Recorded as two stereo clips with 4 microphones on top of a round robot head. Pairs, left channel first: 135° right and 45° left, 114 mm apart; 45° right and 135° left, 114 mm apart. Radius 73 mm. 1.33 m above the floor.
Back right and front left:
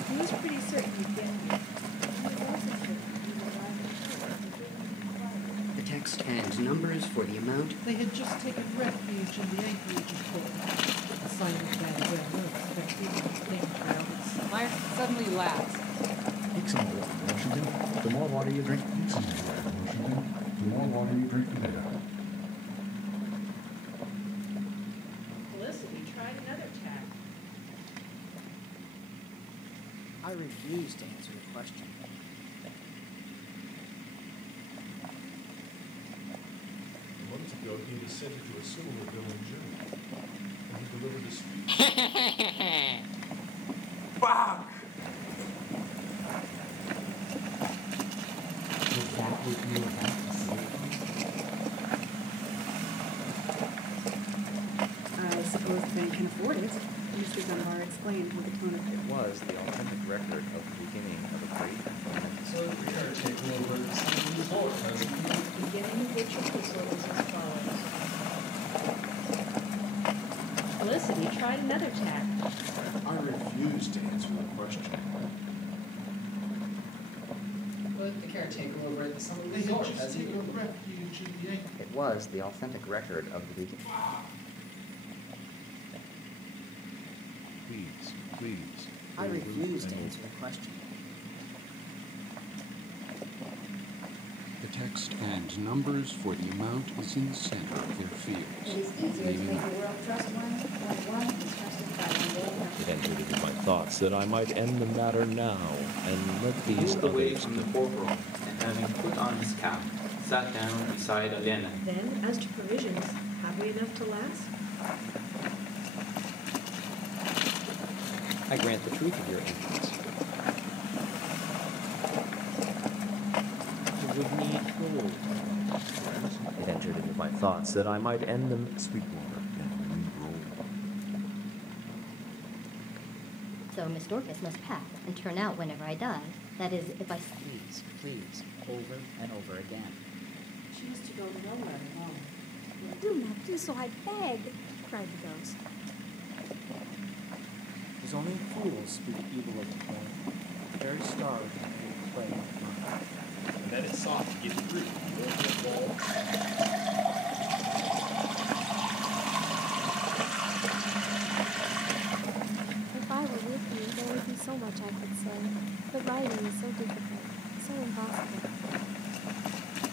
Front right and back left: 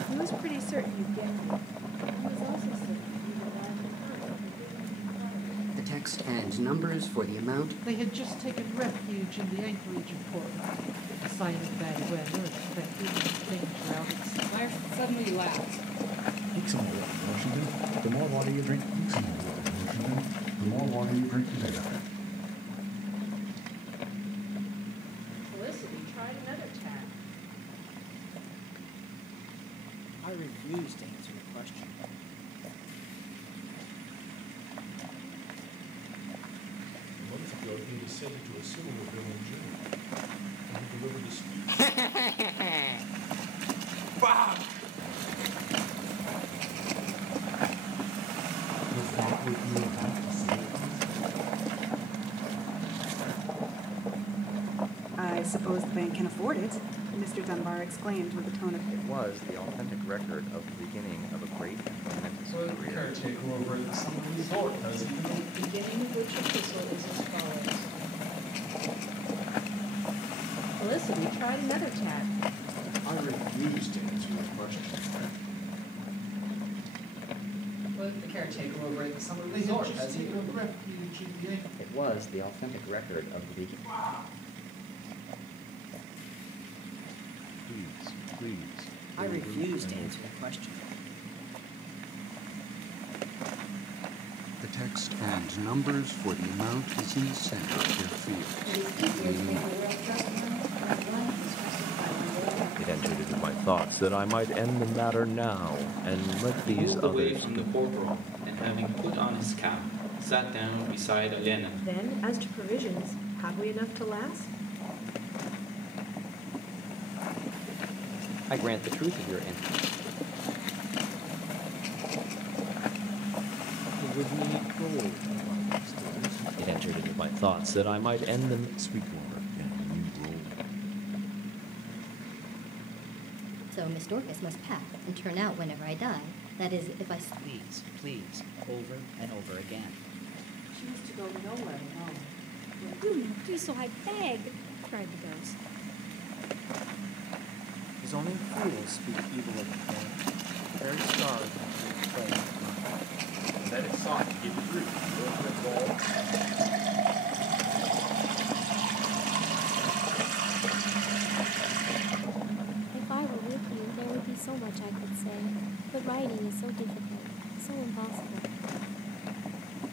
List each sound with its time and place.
0.1 s a woman speaking: 100° right, 1.1 m; by 5.6 s 170° left, 7.5 m
5.8 s a man speaking: 160° right, 1.8 m
7.8 s a man speaking: 140° right, 1.6 m
14.5 s a man speaking: 40° right, 1.8 m
16.6 s a man speaking: 135° left, 2 m
18.9 s a man speaking: 110° right, 9.5 m
25.5 s a woman speaking: 165° right, 6 m
30.2 s a man speaking: 85° right, 1.3 m
37.2 s a man speaking: 175° left, 7 m
41.7 s laughter: 105° right, 0.6 m
44.2 s a shout: 155° left, 1.0 m
48.9 s a woman speaking: 160° right, 9 m
55.2 s a woman speaking: 45° left, 1.6 m
58.9 s a man speaking: 125° right, 1.0 m
62.5 s a man speaking: 110° right, 9 m
65.5 s a woman speaking: straight behind, 5 m
70.8 s a woman speaking: 100° right, 1.6 m
73.0 s a man speaking: 100° right, 4 m
78.0 s a man speaking: 140° right, 9.5 m
79.5 s a man speaking: 155° right, 9.5 m
81.8 s a man speaking: 75° right, 1.6 m
83.8 s a shout: 115° right, 10 m
87.7 s a man speaking: 105° right, 0.7 m
89.2 s a man speaking: 105° left, 2.0 m
94.6 s a man speaking: 80° left, 1.1 m
98.7 s a woman speaking: 155° left, 6.5 m
102.8 s a man speaking: 30° left, 0.7 m
106.7 s a man speaking: 150° left, 5 m
111.8 s a woman speaking: 30° left, 1.9 m
118.5 s a man speaking: 145° right, 1.1 m
124.0 s a man speaking: 20° left, 0.9 m
126.6 s a man speaking: 110° left, 1.1 m
128.8 s a man speaking: 155° left, 0.9 m
133.7 s a woman speaking: 140° left, 1.6 m
137.4 s a man speaking: 105° left, 1.3 m
140.7 s a woman speaking: 145° right, 4.5 m
143.0 s a woman speaking: 160° left, 1.1 m
148.0 s a man speaking: 85° left, 1.6 m
153.6 s a man speaking: 120° right, 3 m
156.0 s a running tap: 130° left, 2 m
162.9 s a woman speaking: 5° right, 0.6 m